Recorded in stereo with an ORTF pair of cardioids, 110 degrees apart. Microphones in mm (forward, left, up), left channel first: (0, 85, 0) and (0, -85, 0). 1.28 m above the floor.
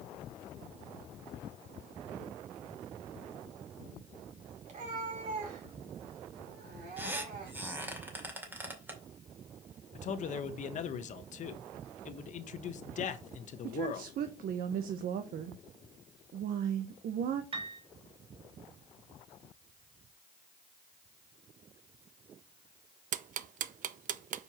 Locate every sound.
4.7 s a cat meowing: 45° right, 2 m; by 7.8 s 75° right, 3.5 m
7.0 s a squeak: 10° right, 2 m
9.9 s a man speaking: 50° left, 1.0 m
13.6 s a woman speaking: 60° right, 0.9 m
17.5 s a piano: 35° right, 1.3 m
23.1 s ticking: 55° right, 0.5 m